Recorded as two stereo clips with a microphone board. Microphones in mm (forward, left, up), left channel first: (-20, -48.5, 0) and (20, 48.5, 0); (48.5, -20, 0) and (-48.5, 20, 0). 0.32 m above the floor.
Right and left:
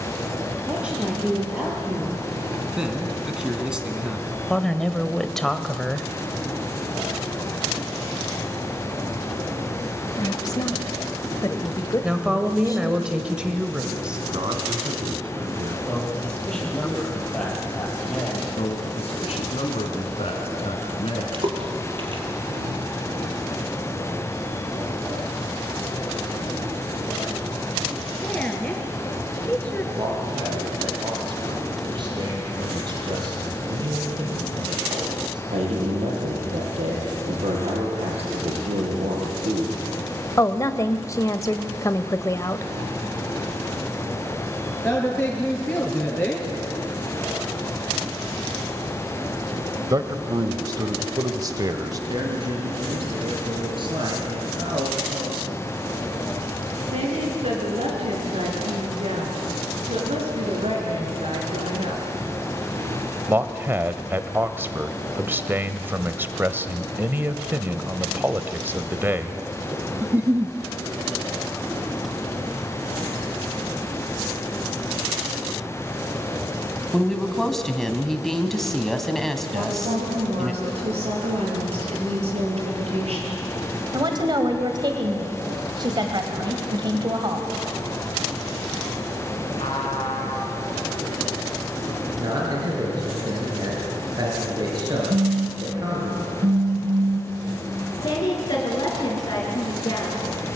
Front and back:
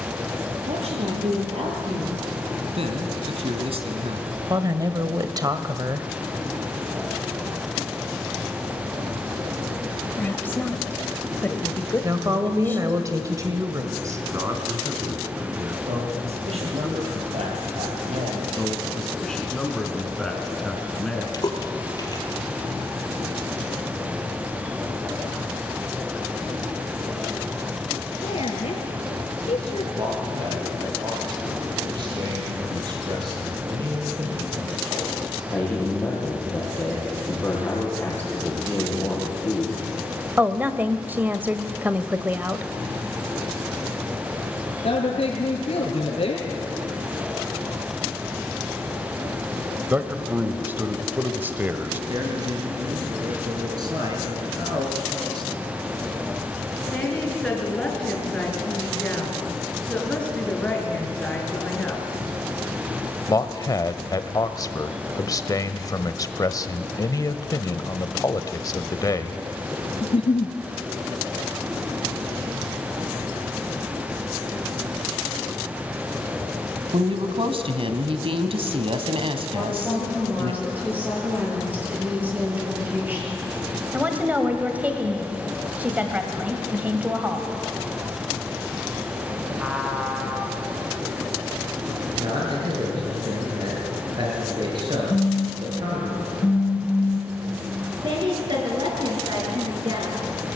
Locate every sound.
0.7 s a woman speaking: 145° left, 7 m
2.8 s a man speaking: 150° left, 2.5 m
4.5 s a woman speaking: 165° left, 1.2 m
10.2 s a woman speaking: 80° right, 1.2 m
12.0 s a woman speaking: 140° left, 1.5 m
14.3 s a man speaking: 100° left, 3 m
15.9 s a man speaking: 165° left, 7 m
18.6 s a man speaking: 105° right, 3 m
21.3 s a splash: 30° left, 4 m
28.2 s a woman speaking: 35° right, 5 m
29.9 s a man speaking: 115° left, 7.5 m
35.5 s a man speaking: 55° left, 8 m
40.4 s a woman speaking: 145° right, 1.0 m
44.8 s a woman speaking: 35° right, 5 m
49.9 s a man speaking: 95° left, 1.1 m
52.1 s a man speaking: 110° left, 5.5 m
56.9 s a woman speaking: 55° left, 5.5 m
63.3 s a man speaking: 10° left, 1.1 m
70.0 s a giggle: 5° right, 1.1 m
76.9 s a woman speaking: 160° left, 1.8 m
79.5 s a woman speaking: 85° left, 7.5 m
83.9 s a woman speaking: 90° left, 1.8 m
89.6 s a trumpet: 125° right, 4 m
92.2 s a man speaking: 115° left, 5.5 m
95.1 s a phone buzzing: 35° left, 2 m
98.0 s a woman speaking: 160° right, 5.5 m